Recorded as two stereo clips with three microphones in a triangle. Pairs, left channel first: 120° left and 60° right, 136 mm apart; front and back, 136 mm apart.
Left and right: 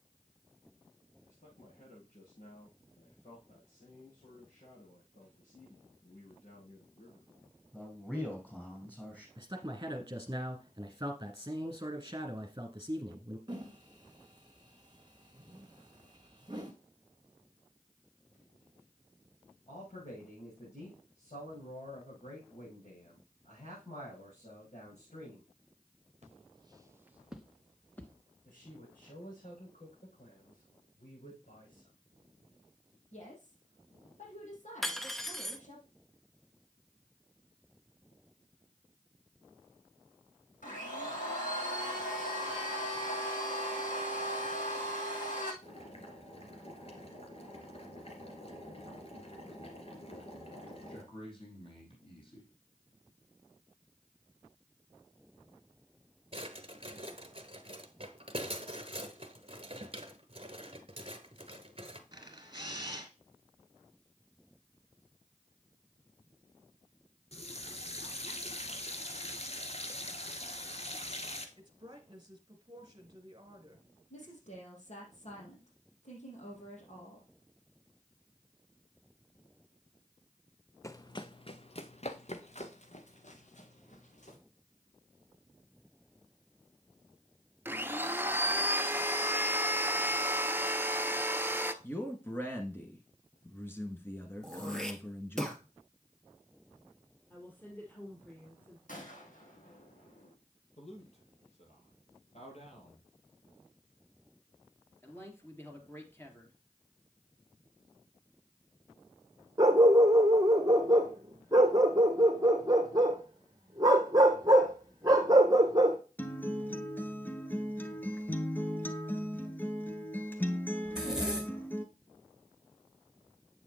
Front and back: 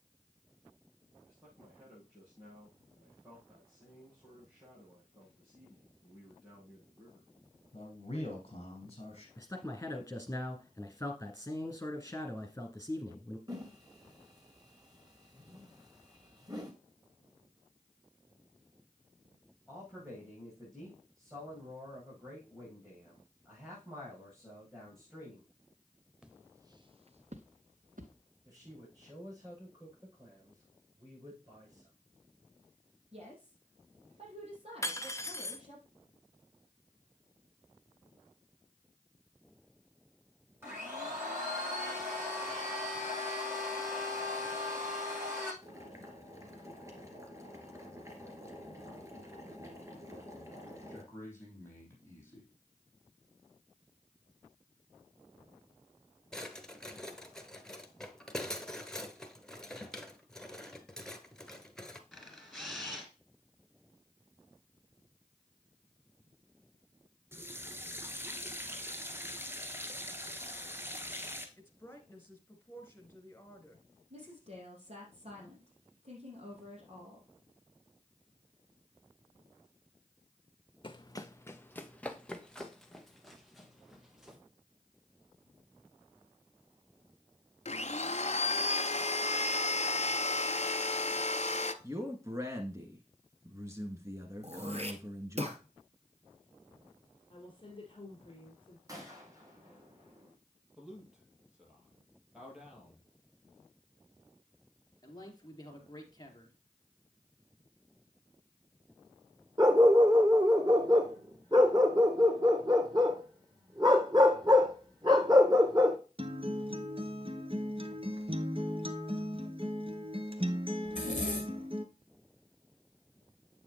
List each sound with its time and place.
1.2 s a man speaking: 105° left, 6.5 m
7.7 s a man speaking: 40° left, 4.5 m
9.4 s a man speaking: 45° right, 1.8 m
13.5 s a whoosh: 120° right, 1.8 m
19.7 s a man speaking: 90° left, 6 m
26.2 s footsteps: 95° right, 1.0 m; by 28.1 s 165° right, 1.8 m
28.4 s a man speaking: 115° left, 7 m
33.1 s a woman speaking: 140° left, 5 m
34.8 s cutlery clinking: 35° left, 0.8 m
40.6 s a blender: 110° left, 8 m
45.6 s boiling: 120° left, 2.5 m
50.9 s a man speaking: 70° left, 5 m
56.3 s a drawer: 85° right, 1.0 m
62.1 s a camera shutter: 90° right, 1.9 m
67.3 s a running tap: 115° left, 1.1 m
71.6 s a woman speaking: 60° right, 1.2 m
74.1 s a woman speaking: 145° left, 4 m
80.8 s running footsteps: 50° left, 0.6 m; by 84.4 s 95° left, 2.5 m
87.7 s a blender: 15° left, 0.6 m
91.8 s a man speaking: 165° left, 1.4 m
94.4 s throat clearing: 155° right, 1.6 m
97.3 s a woman speaking: 45° left, 2.5 m
98.9 s a gunshot: 115° left, 3 m
100.8 s a man speaking: 95° left, 3 m
105.0 s a man speaking: 50° left, 1.9 m
109.6 s a dog barking: 120° right, 1.5 m
116.2 s a guitar: 170° right, 0.9 m
120.8 s a zipper: 25° left, 1.5 m